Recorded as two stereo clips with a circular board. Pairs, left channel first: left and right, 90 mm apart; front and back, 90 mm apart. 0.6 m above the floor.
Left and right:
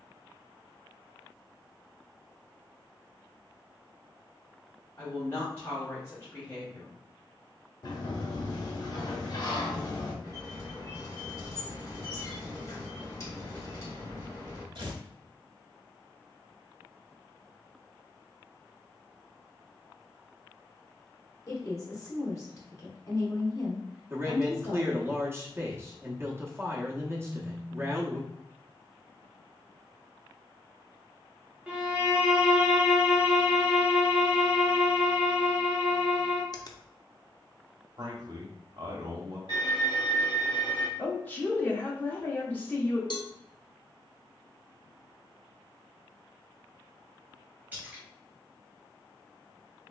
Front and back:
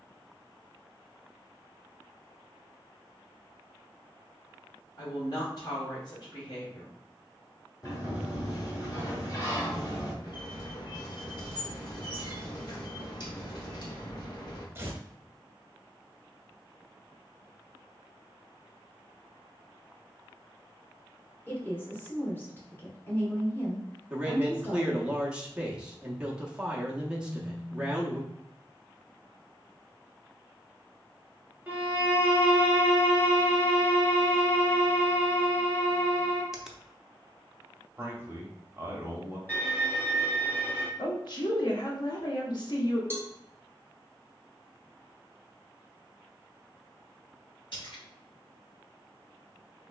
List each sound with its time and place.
5.0 s a woman speaking: 20° left, 1.5 m
7.8 s a sliding door: 50° left, 1.4 m
10.2 s a squeak: 35° left, 1.1 m
14.8 s tearing paper: 120° right, 0.8 m
21.5 s a woman speaking: 55° left, 1.3 m
24.1 s a man speaking: 110° right, 0.8 m
27.2 s a phone buzzing: 70° right, 1.7 m
31.7 s a violin: 145° right, 1.0 m
36.5 s a finger snap: 100° left, 0.5 m
38.0 s a man speaking: 120° right, 1.0 m
39.5 s a violin: 70° left, 1.5 m
41.0 s a woman speaking: 25° left, 1.0 m
43.1 s a cowbell: 115° left, 0.6 m
47.7 s a splash: 20° right, 1.4 m